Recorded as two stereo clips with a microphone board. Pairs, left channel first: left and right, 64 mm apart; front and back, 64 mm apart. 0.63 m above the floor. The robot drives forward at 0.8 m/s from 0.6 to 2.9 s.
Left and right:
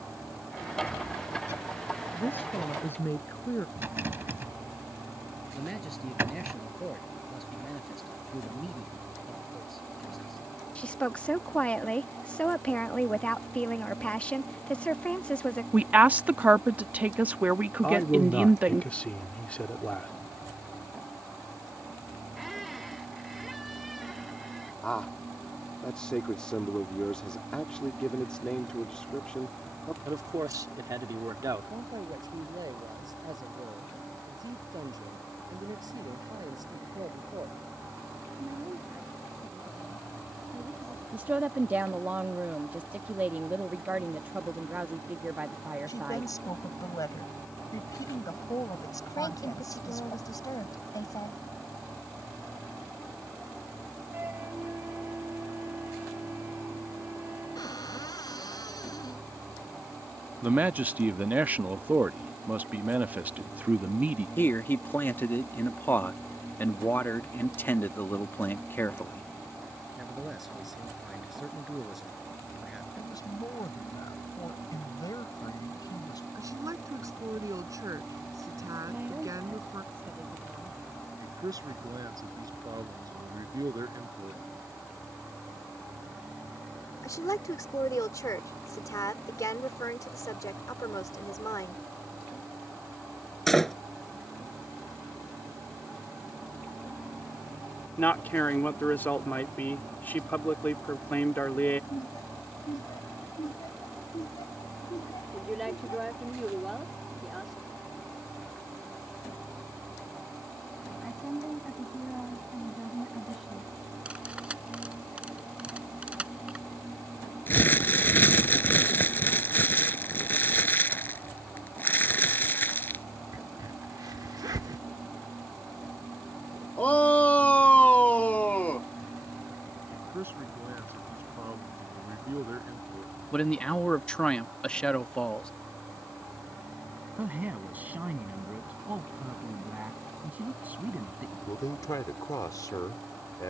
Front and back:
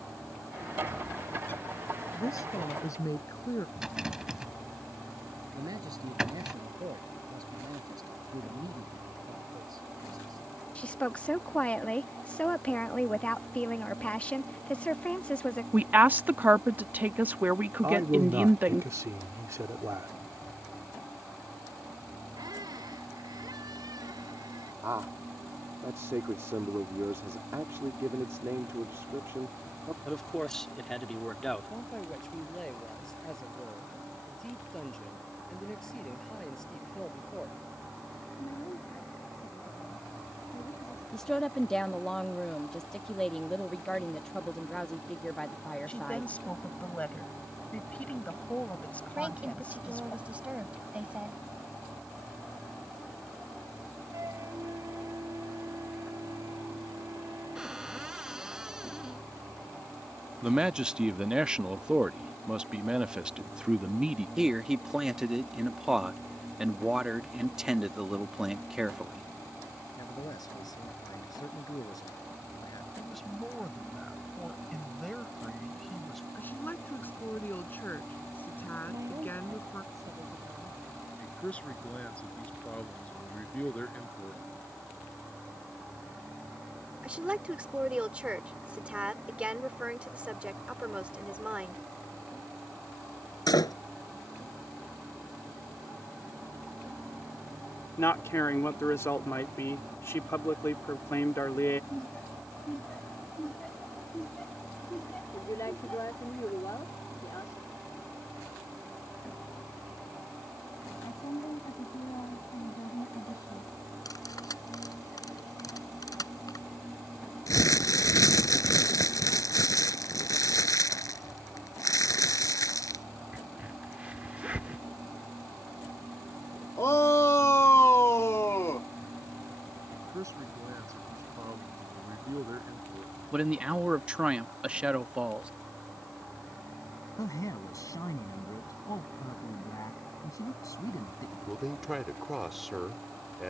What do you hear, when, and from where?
0.8 s a bird: 40° right; by 2.0 s 60° right
2.1 s a woman speaking: 30° left; by 3.7 s 35° left
3.8 s a rattle: 110° right
5.5 s a man speaking: 175° left
10.8 s a woman speaking: 45° left
15.7 s a woman speaking: 140° right
17.8 s a man speaking: 155° left
22.4 s a squeak: straight behind
24.8 s a man speaking: 160° left
30.1 s a man speaking: 80° right
31.7 s a man speaking: 80° right
38.4 s a woman speaking: 40° right
41.1 s a woman speaking: 65° right
45.9 s a woman speaking: 65° left
49.1 s a woman speaking: 110° left
54.1 s a flute: 145° right
57.5 s a cupboard door: 100° left
60.4 s a man speaking: 120° right
64.4 s a man speaking: 105° left
70.0 s a man speaking: 5° right
73.0 s a man speaking: 90° left
76.3 s a woman speaking: 60° right
78.8 s a woman speaking: 145° right
81.2 s a man speaking: 70° right
87.0 s a woman speaking: 110° left
93.5 s a door slam: 5° left
98.0 s a man speaking: 35° left
101.9 s laughter: 75° left
105.3 s a woman speaking: 5° right
111.0 s a woman speaking: 5° right
114.0 s cutlery clinking: 20° right
117.5 s crumpling: 30° left
123.3 s a crack: 110° right
126.8 s a shout: 30° left
129.9 s a man speaking: 145° right
133.3 s a man speaking: 135° left
137.2 s a man speaking: 25° right
141.5 s a man speaking: 95° left